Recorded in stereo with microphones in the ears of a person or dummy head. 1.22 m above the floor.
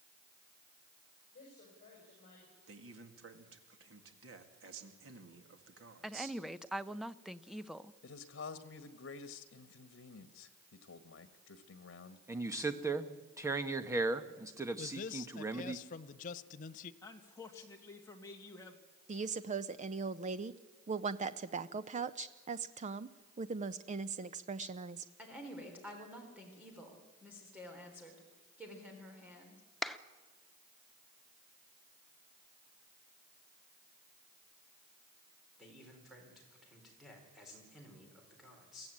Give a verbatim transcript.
They even threatened to put him to death as an enemy of the gods. At any rate, I will not think evil. It has caused me the greatest inconvenience, he told Mike, drifting around. And you sit there, tearing your hair, instead of With seeking this, to I remedy... from the just denunciation. Unfortunately for me, you have... Do you suppose that any old lady will want that tobacco pouch? Asked Tom, with the most innocent expression on his... At any rate, I will not think evil, Missus Dale answered, giving him her hand. They even threatened to put him to death as an enemy of the gods.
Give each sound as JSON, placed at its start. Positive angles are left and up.
{"t": 1.3, "sound": "a woman speaking", "side_deg": 45, "distance_m": 6.5}
{"t": 2.7, "sound": "a man speaking", "side_deg": -75, "distance_m": 2.5}
{"t": 6.0, "sound": "a woman speaking", "side_deg": 0, "distance_m": 0.6}
{"t": 8.0, "sound": "a man speaking", "side_deg": 75, "distance_m": 1.6}
{"t": 12.3, "sound": "a man speaking", "side_deg": -15, "distance_m": 1.2}
{"t": 14.8, "sound": "a man speaking", "side_deg": 45, "distance_m": 1.0}
{"t": 17.0, "sound": "a man speaking", "side_deg": 20, "distance_m": 2.5}
{"t": 19.1, "sound": "a woman speaking", "side_deg": -35, "distance_m": 0.9}
{"t": 25.2, "sound": "a woman speaking", "side_deg": -5, "distance_m": 3.5}
{"t": 29.8, "sound": "a clap", "side_deg": -5, "distance_m": 0.8}
{"t": 35.6, "sound": "a man speaking", "side_deg": 0, "distance_m": 4.5}